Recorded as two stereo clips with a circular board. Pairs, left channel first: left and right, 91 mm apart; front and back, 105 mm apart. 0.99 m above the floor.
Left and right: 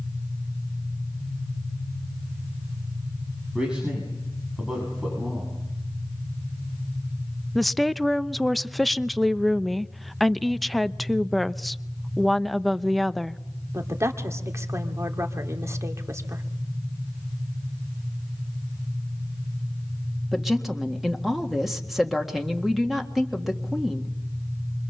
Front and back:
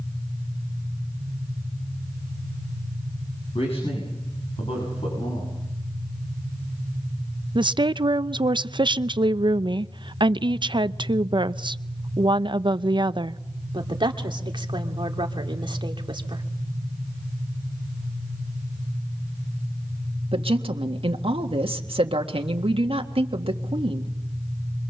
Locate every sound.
3.5 s a man speaking: 10° right, 7.5 m; by 5.6 s straight ahead, 7.5 m
7.5 s a woman speaking: straight behind, 0.6 m
13.7 s a woman speaking: 145° right, 2 m
20.3 s a woman speaking: 175° right, 1.7 m